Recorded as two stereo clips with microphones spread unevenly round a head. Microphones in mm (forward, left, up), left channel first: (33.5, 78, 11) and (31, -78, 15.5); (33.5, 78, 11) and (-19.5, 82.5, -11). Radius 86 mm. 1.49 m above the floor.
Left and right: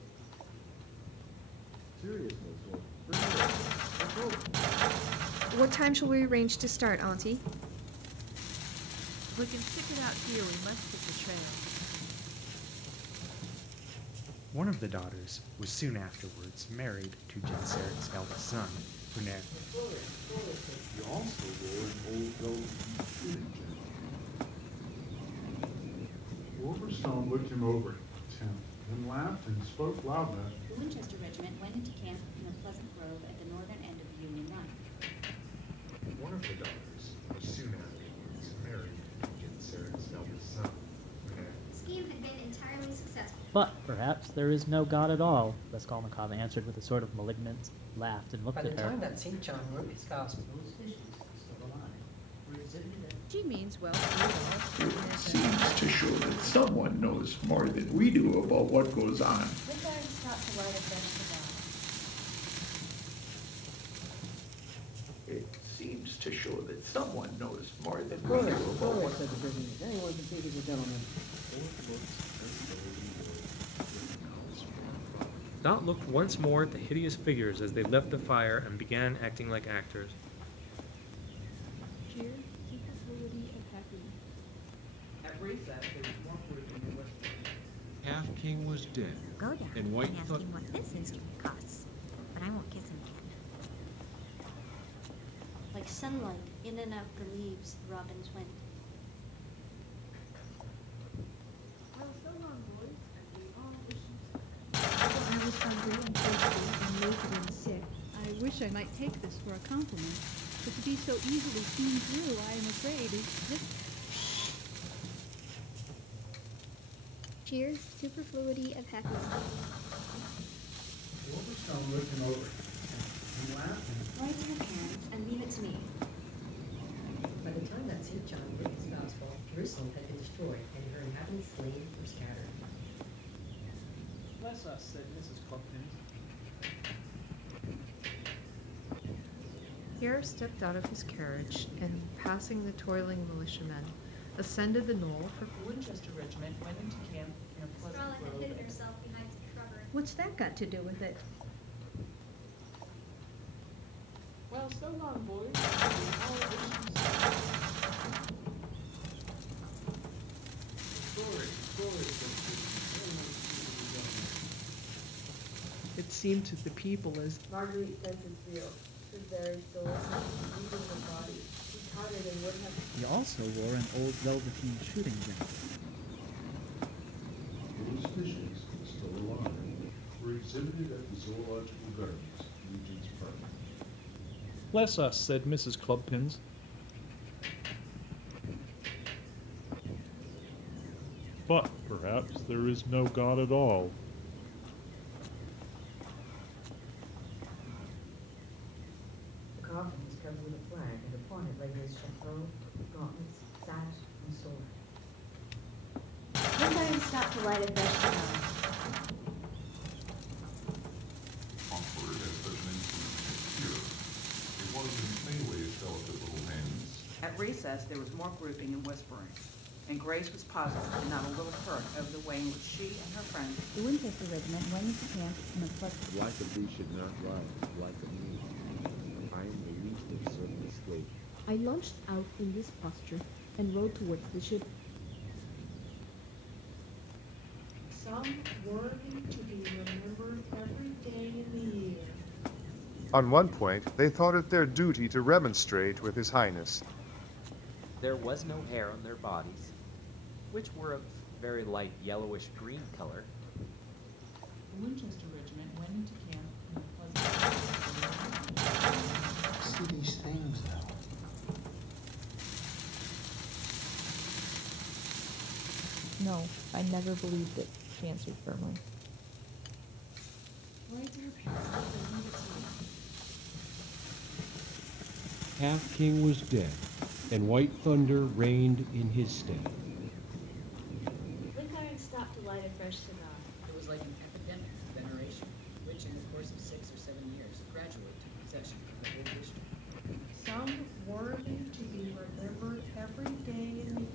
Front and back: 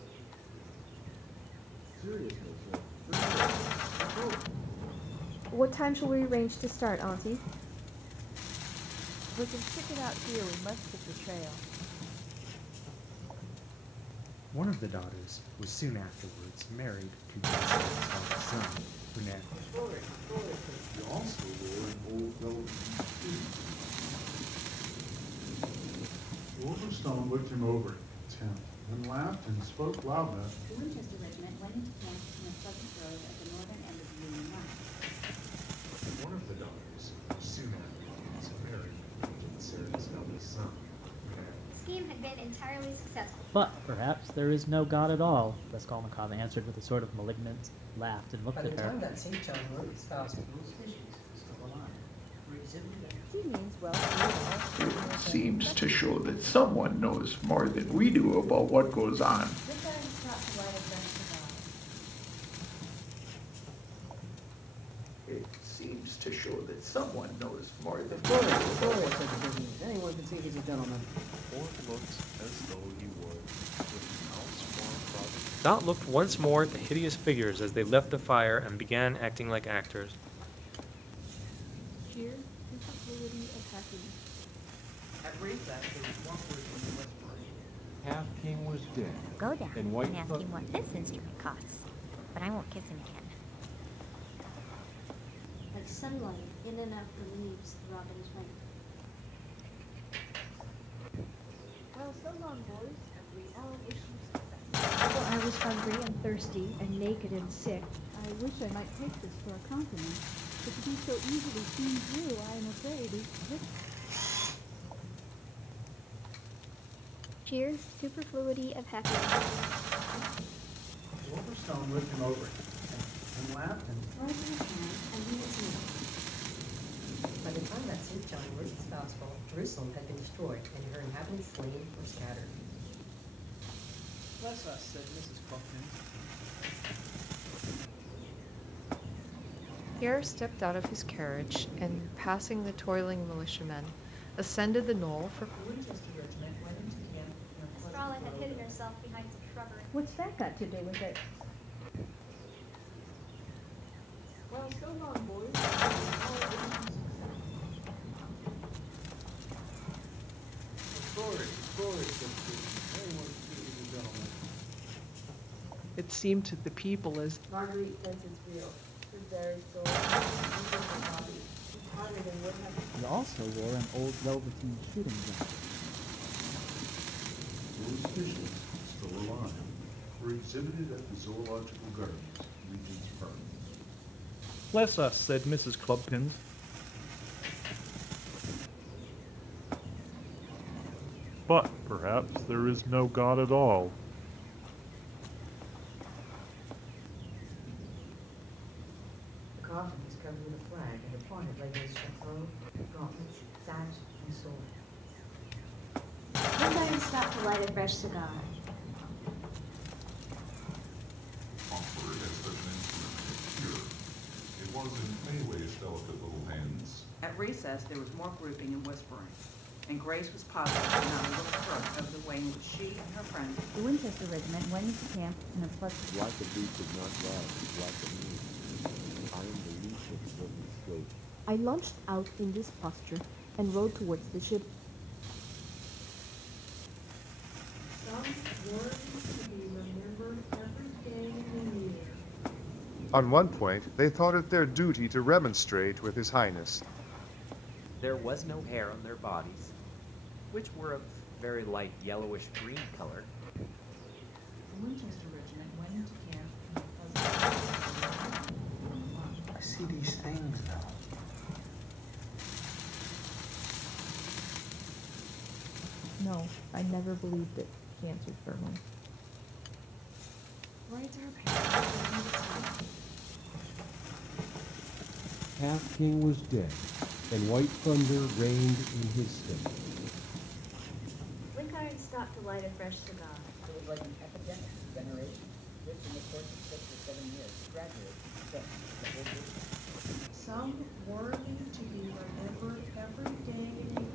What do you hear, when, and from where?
2.0 s a man speaking: straight behind, 2.0 m
5.5 s a woman speaking: 70° right, 0.9 m
9.3 s a woman speaking: 105° right, 0.8 m
14.5 s a man speaking: straight ahead, 1.2 m
19.5 s a man speaking: 150° left, 5.5 m
20.9 s a man speaking: 175° left, 4.5 m
26.6 s a man speaking: 175° left, 5 m
30.7 s a woman speaking: 40° right, 4 m
36.2 s a man speaking: 175° left, 5 m
41.7 s a woman speaking: 115° left, 5.5 m
43.5 s a man speaking: 160° right, 0.6 m
48.5 s a man speaking: 10° right, 8 m
50.5 s a man speaking: 165° left, 7.5 m
53.3 s a woman speaking: 110° right, 0.6 m
54.8 s a man speaking: 55° left, 3.5 m
59.6 s a woman speaking: 20° right, 7.5 m
65.3 s a man speaking: 10° left, 4.5 m
68.1 s a man speaking: 160° left, 2.5 m
71.5 s a man speaking: 85° left, 2.5 m
75.6 s a man speaking: 95° left, 1.0 m
82.1 s a woman speaking: 45° left, 1.4 m
85.2 s a woman speaking: 150° left, 7 m
88.0 s a man speaking: 90° right, 1.4 m
89.4 s a woman speaking: 100° left, 0.9 m
95.7 s a woman speaking: straight ahead, 3.5 m
102.0 s a woman speaking: 95° left, 2.5 m
105.1 s a woman speaking: 100° left, 1.6 m
108.1 s a woman speaking: 55° right, 0.7 m
113.7 s a camera shutter: 150° left, 2.5 m
117.5 s a woman speaking: 60° left, 1.1 m
121.2 s a man speaking: 135° left, 7 m
124.2 s a woman speaking: 30° right, 4.5 m
127.4 s a man speaking: 140° left, 5.5 m
134.4 s a man speaking: 165° left, 3.5 m
140.0 s a woman speaking: 90° left, 1.4 m
145.6 s a woman speaking: 5° right, 7 m
147.7 s a woman speaking: 125° left, 5 m
149.9 s a woman speaking: 70° right, 1.8 m
154.5 s a woman speaking: 30° right, 4 m
160.9 s a man speaking: 120° left, 5.5 m
166.0 s a woman speaking: 65° left, 1.4 m
167.5 s a woman speaking: 165° left, 7.5 m
173.0 s a man speaking: 135° right, 0.6 m
177.8 s a man speaking: 155° left, 6.5 m
184.7 s a man speaking: 35° left, 0.8 m
191.5 s a man speaking: 145° left, 0.7 m
199.6 s a woman speaking: 165° left, 5.5 m
206.6 s a woman speaking: 165° left, 4 m
211.7 s a man speaking: 175° left, 6 m
217.2 s a woman speaking: 20° left, 4 m
223.8 s a woman speaking: 155° left, 1.1 m
226.1 s a man speaking: 130° right, 0.6 m
231.5 s a woman speaking: 125° left, 0.7 m
237.9 s a woman speaking: 35° right, 5.5 m
243.1 s a man speaking: 20° left, 0.6 m
248.0 s a man speaking: 20° left, 1.7 m
254.7 s a woman speaking: 155° right, 3 m
259.6 s a man speaking: 30° left, 3.5 m
266.2 s a woman speaking: 30° right, 0.7 m
270.9 s a woman speaking: 145° left, 4 m
275.6 s a man speaking: 40° right, 0.7 m
281.5 s a woman speaking: 35° left, 5 m
283.7 s a man speaking: 100° right, 2.0 m
290.3 s a woman speaking: 175° right, 4 m